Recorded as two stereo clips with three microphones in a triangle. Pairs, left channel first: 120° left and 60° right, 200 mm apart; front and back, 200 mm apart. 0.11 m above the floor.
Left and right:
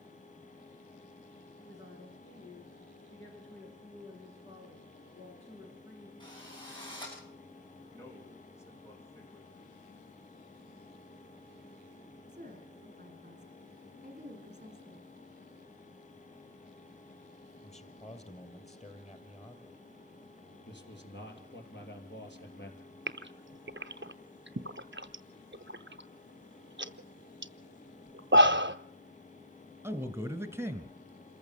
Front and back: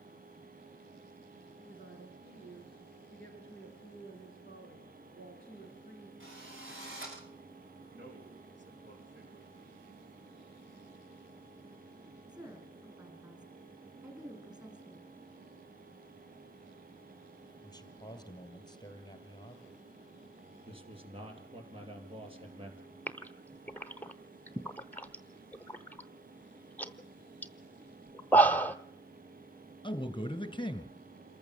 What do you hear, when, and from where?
1.6 s a woman speaking: 135° left, 10 m
6.2 s a drill: 170° right, 9 m
7.9 s a man speaking: 165° right, 5 m
12.3 s a woman speaking: 110° right, 6 m
17.6 s a man speaking: 70° left, 2.5 m
20.6 s a man speaking: 120° left, 3 m
23.1 s a gasp: 80° right, 0.7 m
29.8 s a man speaking: straight ahead, 1.2 m